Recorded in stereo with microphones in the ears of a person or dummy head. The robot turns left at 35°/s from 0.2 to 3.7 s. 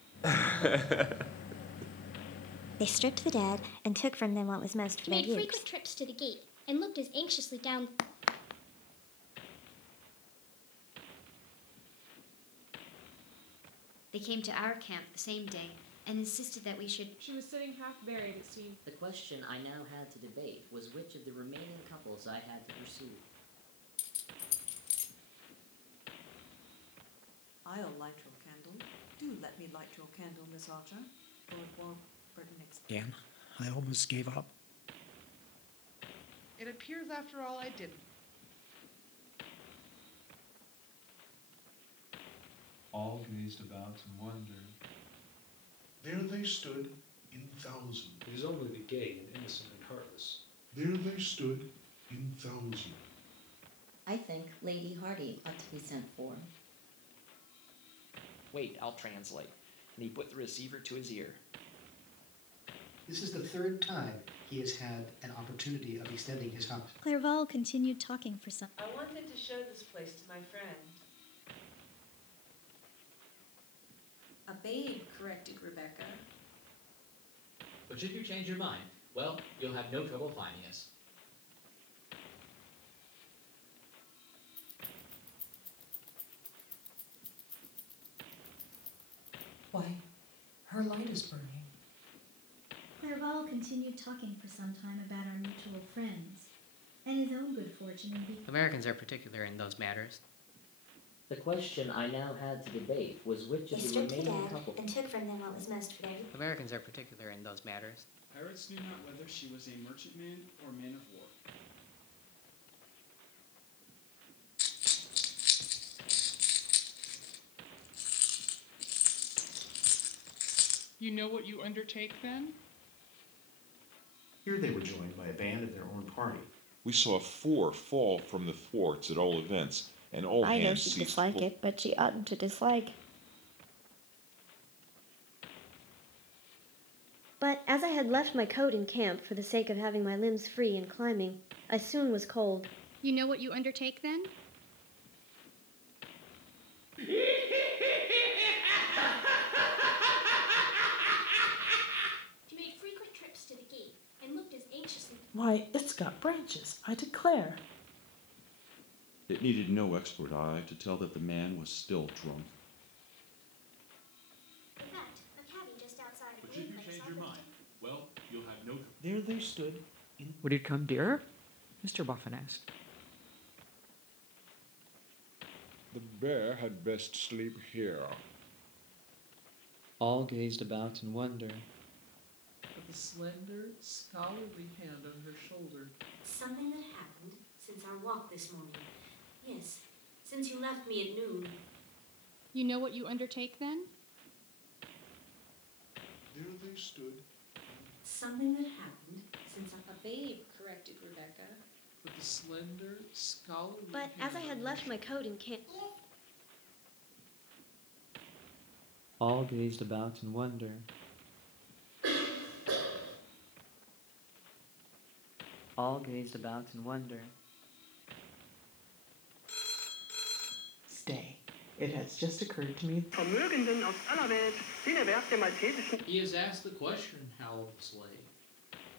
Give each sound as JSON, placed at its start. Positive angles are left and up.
{"t": 0.2, "sound": "laughter", "side_deg": 15, "distance_m": 1.0}
{"t": 2.8, "sound": "a woman speaking", "azimuth_deg": 45, "distance_m": 0.7}
{"t": 5.0, "sound": "a woman speaking", "side_deg": 20, "distance_m": 1.4}
{"t": 8.0, "sound": "a crack", "side_deg": 60, "distance_m": 0.6}
{"t": 14.1, "sound": "a woman speaking", "side_deg": 70, "distance_m": 2.0}
{"t": 17.2, "sound": "a woman speaking", "side_deg": -70, "distance_m": 1.1}
{"t": 18.9, "sound": "a man speaking", "side_deg": -65, "distance_m": 1.9}
{"t": 24.0, "sound": "keys jangling", "side_deg": 65, "distance_m": 2.0}
{"t": 27.6, "sound": "a woman speaking", "side_deg": 60, "distance_m": 2.5}
{"t": 32.9, "sound": "a man speaking", "side_deg": 55, "distance_m": 0.7}
{"t": 36.6, "sound": "a woman speaking", "side_deg": 0, "distance_m": 1.6}
{"t": 42.9, "sound": "a man speaking", "side_deg": 0, "distance_m": 6.5}
{"t": 46.0, "sound": "a man speaking", "side_deg": 5, "distance_m": 6.5}
{"t": 48.3, "sound": "a man speaking", "side_deg": 45, "distance_m": 4.0}
{"t": 50.7, "sound": "a man speaking", "side_deg": -45, "distance_m": 3.5}
{"t": 54.1, "sound": "a woman speaking", "side_deg": -45, "distance_m": 2.0}
{"t": 58.5, "sound": "a man speaking", "side_deg": 35, "distance_m": 1.4}
{"t": 63.1, "sound": "a man speaking", "side_deg": -5, "distance_m": 5.5}
{"t": 67.0, "sound": "a woman speaking", "side_deg": 25, "distance_m": 0.5}
{"t": 68.8, "sound": "a woman speaking", "side_deg": 5, "distance_m": 6.5}
{"t": 74.5, "sound": "a woman speaking", "side_deg": 75, "distance_m": 3.5}
{"t": 77.9, "sound": "a man speaking", "side_deg": -15, "distance_m": 5.0}
{"t": 84.6, "sound": "keys jangling", "side_deg": 0, "distance_m": 2.0}
{"t": 89.7, "sound": "a woman speaking", "side_deg": 80, "distance_m": 5.5}
{"t": 93.0, "sound": "a woman speaking", "side_deg": -55, "distance_m": 2.0}
{"t": 98.5, "sound": "a man speaking", "side_deg": 65, "distance_m": 1.3}
{"t": 101.3, "sound": "a man speaking", "side_deg": 35, "distance_m": 1.7}
{"t": 103.7, "sound": "a woman speaking", "side_deg": 75, "distance_m": 5.0}
{"t": 106.3, "sound": "a man speaking", "side_deg": 15, "distance_m": 1.1}
{"t": 108.3, "sound": "a man speaking", "side_deg": 45, "distance_m": 2.5}
{"t": 114.6, "sound": "a dropped coin", "side_deg": 45, "distance_m": 1.2}
{"t": 121.0, "sound": "a woman speaking", "side_deg": 40, "distance_m": 1.5}
{"t": 124.5, "sound": "a man speaking", "side_deg": 40, "distance_m": 3.0}
{"t": 126.8, "sound": "a man speaking", "side_deg": -30, "distance_m": 0.9}
{"t": 130.4, "sound": "a woman speaking", "side_deg": -30, "distance_m": 0.7}
{"t": 137.4, "sound": "a woman speaking", "side_deg": -15, "distance_m": 1.1}
{"t": 143.0, "sound": "a woman speaking", "side_deg": -45, "distance_m": 0.5}
{"t": 147.0, "sound": "laughter", "side_deg": -15, "distance_m": 1.7}
{"t": 152.5, "sound": "a woman speaking", "side_deg": 75, "distance_m": 3.5}
{"t": 155.3, "sound": "a woman speaking", "side_deg": 25, "distance_m": 1.2}
{"t": 159.3, "sound": "a man speaking", "side_deg": 75, "distance_m": 1.0}
{"t": 164.8, "sound": "a woman speaking", "side_deg": 85, "distance_m": 5.0}
{"t": 166.4, "sound": "a man speaking", "side_deg": -85, "distance_m": 2.0}
{"t": 169.0, "sound": "a man speaking", "side_deg": -35, "distance_m": 1.5}
{"t": 170.4, "sound": "a man speaking", "side_deg": -10, "distance_m": 0.6}
{"t": 175.9, "sound": "a man speaking", "side_deg": -35, "distance_m": 0.8}
{"t": 180.0, "sound": "a man speaking", "side_deg": -30, "distance_m": 1.2}
{"t": 182.8, "sound": "a woman speaking", "side_deg": -55, "distance_m": 2.5}
{"t": 186.2, "sound": "a woman speaking", "side_deg": -65, "distance_m": 5.5}
{"t": 192.5, "sound": "a woman speaking", "side_deg": -25, "distance_m": 0.6}
{"t": 196.3, "sound": "a man speaking", "side_deg": 25, "distance_m": 3.0}
{"t": 198.0, "sound": "a woman speaking", "side_deg": -70, "distance_m": 4.0}
{"t": 199.9, "sound": "a woman speaking", "side_deg": -25, "distance_m": 2.5}
{"t": 202.0, "sound": "a woman speaking", "side_deg": 65, "distance_m": 2.5}
{"t": 203.9, "sound": "a woman speaking", "side_deg": 5, "distance_m": 1.5}
{"t": 205.7, "sound": "a child speaking", "side_deg": 85, "distance_m": 5.0}
{"t": 209.2, "sound": "a man speaking", "side_deg": -30, "distance_m": 0.7}
{"t": 212.0, "sound": "a cough", "side_deg": -70, "distance_m": 3.0}
{"t": 215.8, "sound": "a man speaking", "side_deg": 10, "distance_m": 1.2}
{"t": 219.5, "sound": "a phone ringing", "side_deg": 5, "distance_m": 6.5}
{"t": 220.9, "sound": "a woman speaking", "side_deg": -15, "distance_m": 1.4}
{"t": 223.1, "sound": "a man speaking", "side_deg": 45, "distance_m": 1.2}
{"t": 226.1, "sound": "a man speaking", "side_deg": 70, "distance_m": 2.5}